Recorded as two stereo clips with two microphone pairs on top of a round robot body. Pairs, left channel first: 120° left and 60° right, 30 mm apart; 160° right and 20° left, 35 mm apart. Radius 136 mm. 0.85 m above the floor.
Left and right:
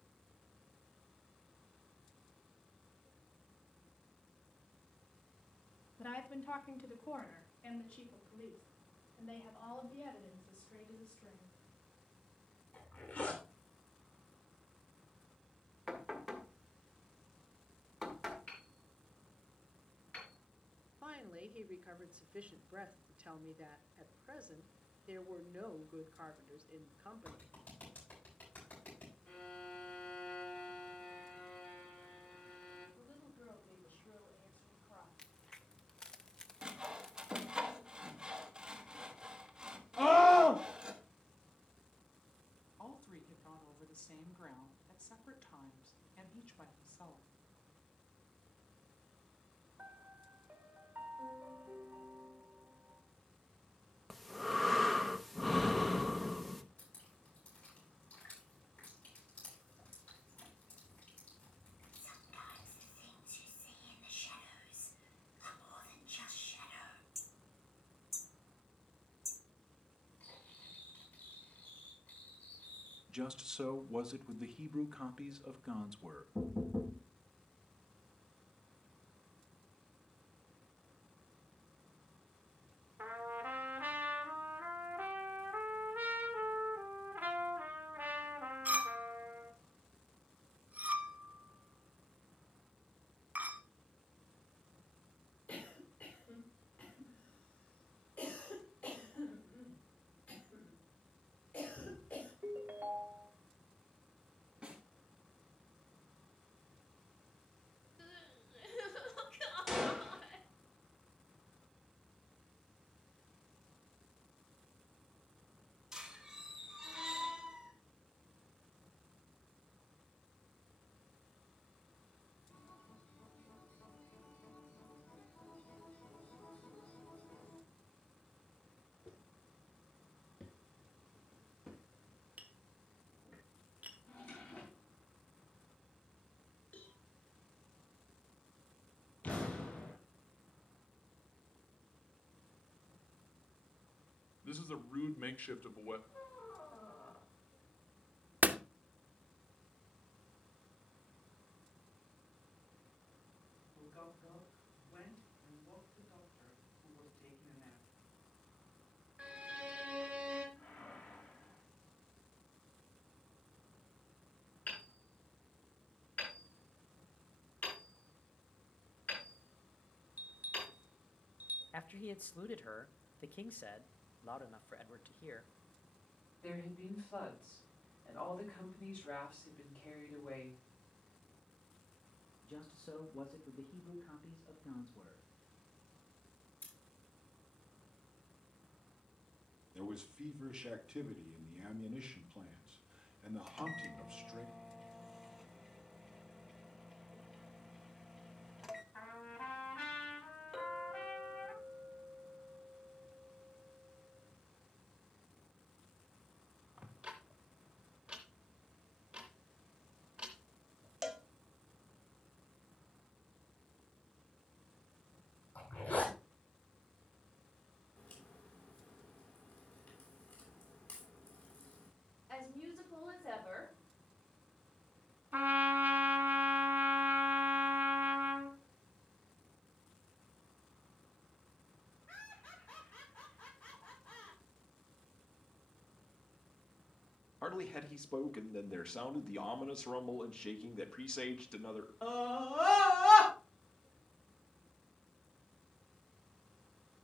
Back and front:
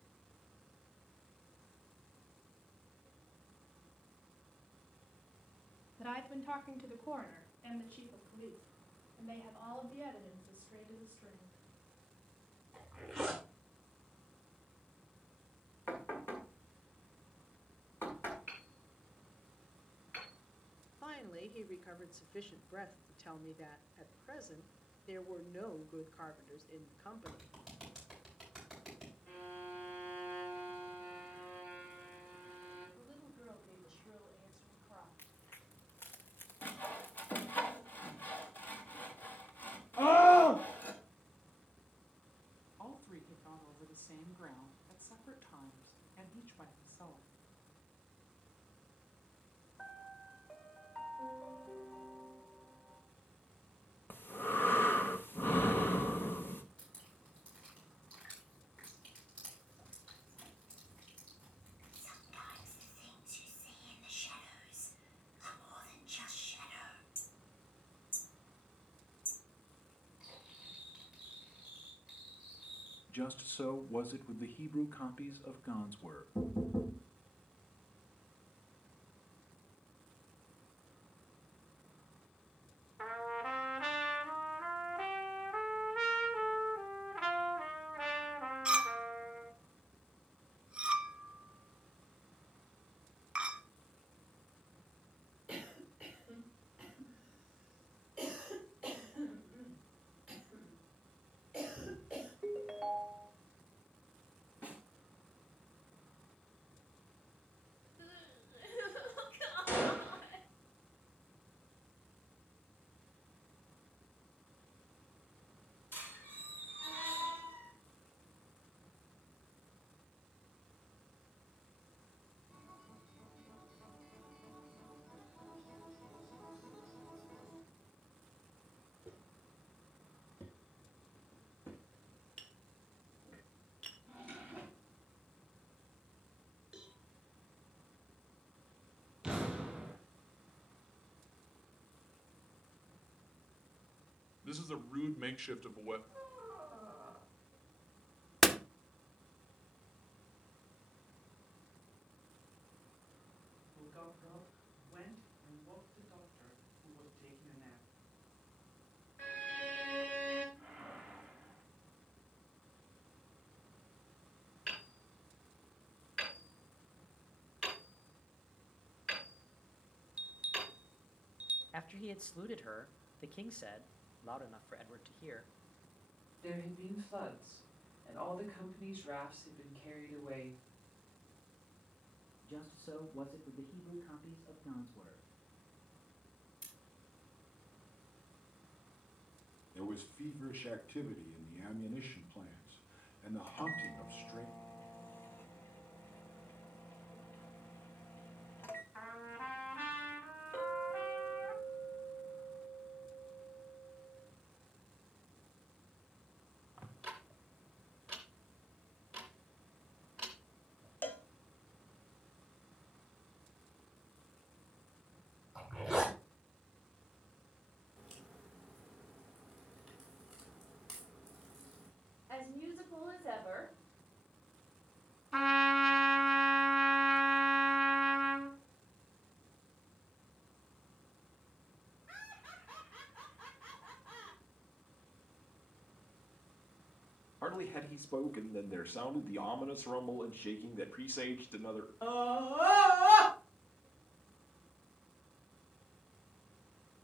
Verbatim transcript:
But I've been talking to the coroner and the chief of police, and they have all of the evidence as straight as a string. Finally, he recovered sufficient breath to tell me that, at present, there were no good carpenters in the company. The little girl gave a shrill answering cry. Oh! All three had gone over the same ground at separate times, and each by themselves. Just so was it with the Hebrew copies of God's Word. This is a rude makeshift of a weapon. Gov-Gov went and woke the doctor who was taking a nap. After he had saluted her, the king said, loud enough for Edward to hear, there had been floods, and all the company's rafts had been carried away. Just so was it with the Hebrew copies of God's Word. There was feverish activity in the ammunition plants and the hunting of stray. As musical as ever. Hardly had he spoken than there sounded the ominous rumble and shaking that presaged another ah!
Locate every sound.
6.0 s a woman speaking: 130° left, 1.3 m; by 11.5 s 150° left, 5.5 m
12.7 s a zipper: 115° left, 3 m
15.9 s knocking: 155° right, 1.9 m
18.5 s hammering: 155° left, 5 m
21.0 s a woman speaking: 80° right, 1.2 m
27.2 s a clap: 115° left, 7.5 m
29.3 s a violin: 155° left, 2.5 m
33.0 s a woman speaking: 95° left, 6.5 m
35.2 s a crack: 175° right, 0.6 m
36.6 s sawing: 120° right, 1.5 m
40.0 s a scream: 165° right, 1.1 m
42.8 s a woman speaking: 165° left, 1.7 m
49.8 s a piano: 85° right, 1.8 m
54.1 s breathing: 155° right, 1.1 m
56.8 s dripping: 135° left, 7.5 m
62.0 s whispering: 110° left, 6 m
67.2 s hammering: 155° right, 0.6 m
70.2 s cutlery clinking: 115° left, 4.5 m
73.1 s a man speaking: 130° right, 1.1 m
76.3 s knocking: 130° right, 0.9 m
83.0 s a trumpet: 80° right, 1.0 m
88.7 s a clink: 40° right, 0.9 m
95.5 s a cough: 120° left, 5 m
102.4 s a ringtone: 70° right, 0.6 m
104.6 s a snare drum: 125° right, 4.5 m
108.0 s crying: 170° right, 1.4 m
109.7 s a gunshot: 155° right, 2 m
115.9 s a squeak: 140° right, 1.0 m
122.5 s a guitar: 110° left, 3.5 m
129.1 s footsteps: 120° left, 0.8 m; by 133.4 s 160° right, 2.5 m
132.4 s tapping: 100° right, 1.1 m
134.1 s a drawer: 135° left, 5 m
136.7 s a cowbell: 90° left, 3.5 m
139.2 s an explosion: 90° left, 4.5 m
144.4 s a man speaking: 100° left, 1.1 m
146.1 s a squeak: 90° left, 1.3 m
148.4 s a door slam: 70° right, 0.8 m
153.8 s a man speaking: 130° left, 6 m
159.2 s a violin: 115° right, 2.0 m
160.6 s a whoosh: 125° left, 2 m
164.7 s hammering: 120° left, 8 m
170.2 s a bell: 45° right, 1.0 m
171.7 s a man speaking: 135° left, 0.7 m
176.4 s a woman speaking: 145° left, 6 m
182.4 s a man speaking: 165° left, 1.3 m
186.6 s scissors: 125° left, 8 m
189.8 s a man speaking: 130° right, 2 m
193.5 s a microwave: 150° right, 0.7 m
198.9 s a trumpet: 150° left, 5.5 m
200.5 s a clink: 155° right, 3 m
206.8 s ticking: 135° right, 0.6 m
211.0 s a cowbell: 130° right, 0.8 m
215.6 s a zipper: 95° left, 7.5 m
218.0 s a crack: 120° left, 4 m
222.3 s a woman speaking: straight behind, 3.5 m
225.3 s a trumpet: 70° right, 2.0 m
232.1 s laughter: 135° left, 4.5 m
237.4 s a man speaking: 175° left, 1.7 m
242.0 s a scream: 175° right, 3.5 m